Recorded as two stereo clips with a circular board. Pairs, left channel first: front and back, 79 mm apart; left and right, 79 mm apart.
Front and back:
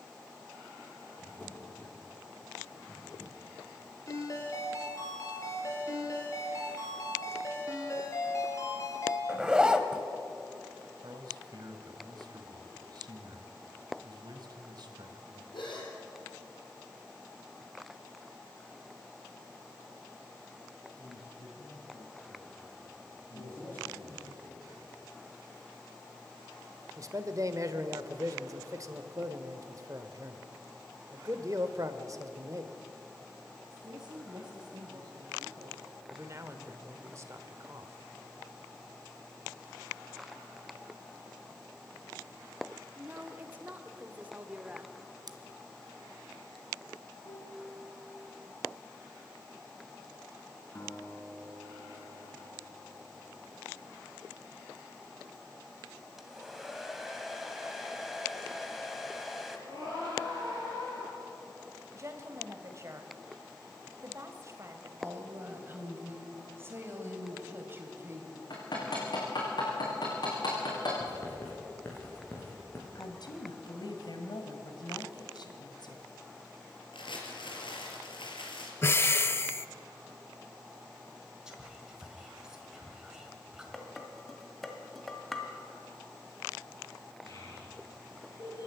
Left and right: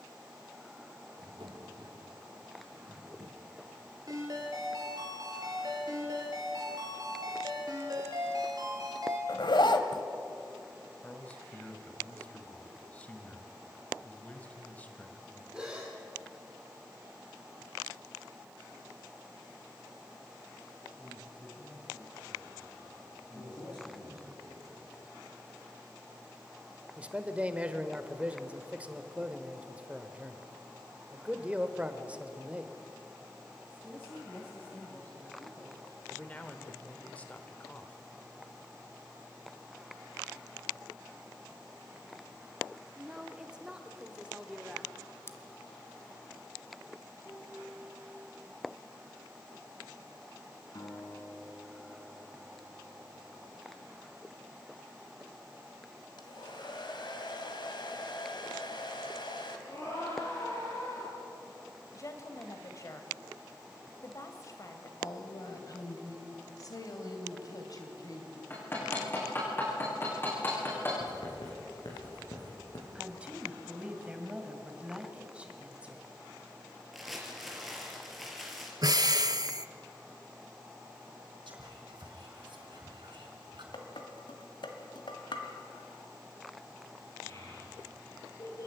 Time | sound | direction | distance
1.2 | a drawer | 70° right | 3.5 m
4.1 | a ringtone | 50° right | 3.5 m
9.3 | a zipper | 100° left | 1.3 m
11.0 | a man speaking | 160° left | 1.9 m
15.5 | a gasp | 10° right | 5 m
21.0 | a man speaking | 15° left | 6.5 m
23.4 | a man speaking | 70° left | 7.5 m
27.0 | a man speaking | 160° right | 1.3 m
33.7 | a woman speaking | 150° left | 2.5 m
36.1 | a man speaking | 155° left | 1.4 m
43.0 | a woman speaking | 150° right | 1.3 m
45.3 | scissors | 145° left | 1.2 m
47.2 | a piano | 30° left | 6 m
50.8 | a guitar | 55° left | 3.5 m
56.2 | a hair dryer | 90° left | 2 m
59.7 | a scream | 40° left | 8.5 m
61.9 | a woman speaking | 130° left | 2 m
65.0 | a woman speaking | 120° left | 3 m
68.5 | hammering | 30° left | 8 m
71.0 | writing | 60° left | 6.5 m
73.0 | a woman speaking | 15° right | 2.5 m
76.9 | crumpling | straight ahead | 4.5 m
78.8 | breathing | 60° right | 0.7 m
81.5 | whispering | 100° right | 4.5 m
83.7 | dishes clattering | 85° left | 1.8 m
87.3 | a child speaking | 45° left | 7 m